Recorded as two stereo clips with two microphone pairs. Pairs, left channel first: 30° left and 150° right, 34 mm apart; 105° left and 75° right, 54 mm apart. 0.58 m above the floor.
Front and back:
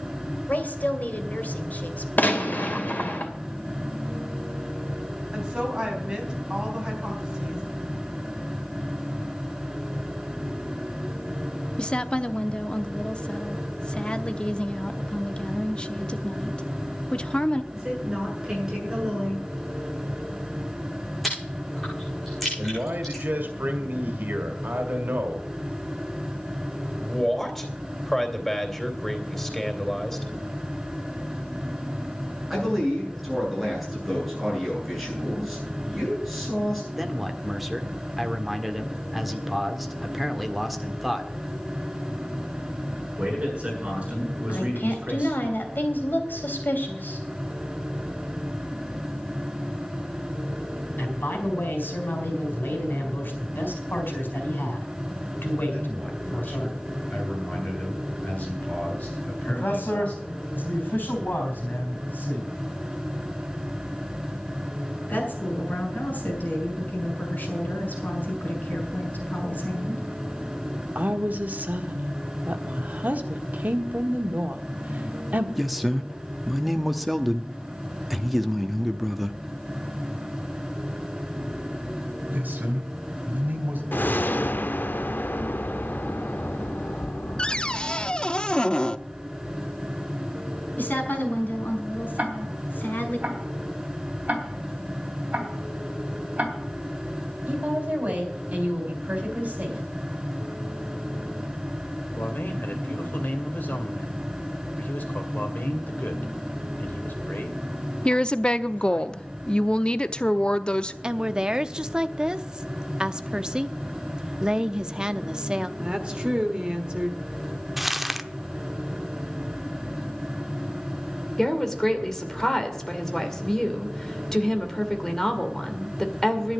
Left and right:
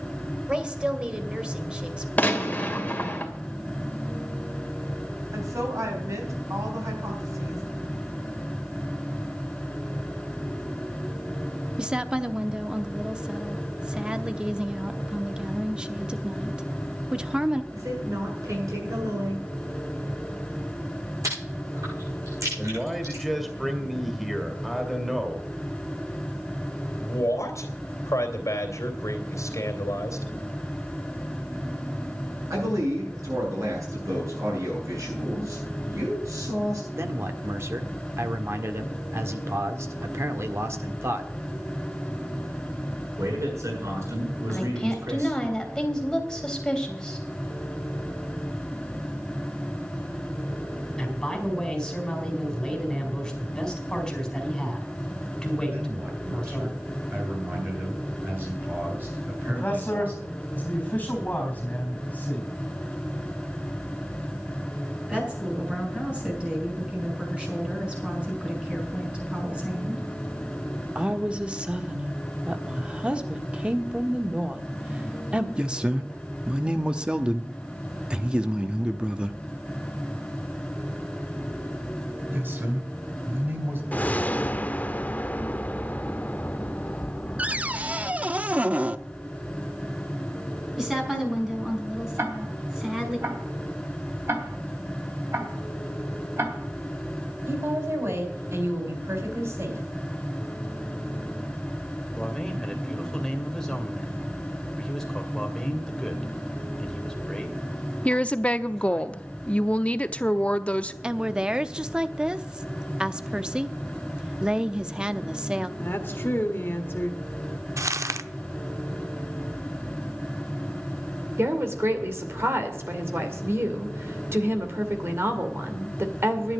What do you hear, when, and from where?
0.5 s a woman speaking: 5° right, 2 m
2.2 s a gunshot: 45° left, 2.5 m
5.3 s a woman speaking: 85° right, 4.5 m
11.8 s a woman speaking: 15° right, 0.8 m
17.7 s a woman speaking: 80° right, 8 m
21.2 s chewing: 60° right, 10 m
22.6 s a man speaking: 165° right, 1.7 m
27.0 s a man speaking: 105° left, 3 m
32.5 s a man speaking: 65° right, 9 m
36.9 s a man speaking: 60° right, 1.7 m
43.2 s a man speaking: 100° right, 7.5 m
44.5 s a woman speaking: 25° left, 3.5 m
51.0 s a man speaking: 25° left, 4.5 m
55.6 s a man speaking: 25° right, 8.5 m
59.5 s a man speaking: 40° left, 3.5 m
65.1 s a woman speaking: 5° right, 6 m
71.0 s a woman speaking: 140° right, 1.5 m
75.5 s a man speaking: 60° right, 1.0 m
82.3 s a man speaking: 125° right, 3 m
83.9 s a whoosh: 40° left, 0.6 m
87.4 s a cupboard door: 25° right, 0.5 m
90.8 s a woman speaking: 5° left, 4.5 m
92.2 s ticking: 110° right, 3 m
97.5 s a woman speaking: 105° right, 5 m
102.2 s a man speaking: 25° left, 2.5 m
108.0 s a woman speaking: 50° left, 0.6 m
111.0 s a woman speaking: 115° right, 0.7 m
115.8 s a woman speaking: 150° left, 1.4 m
117.8 s crumpling: 65° right, 0.7 m
121.4 s a woman speaking: 45° right, 2.5 m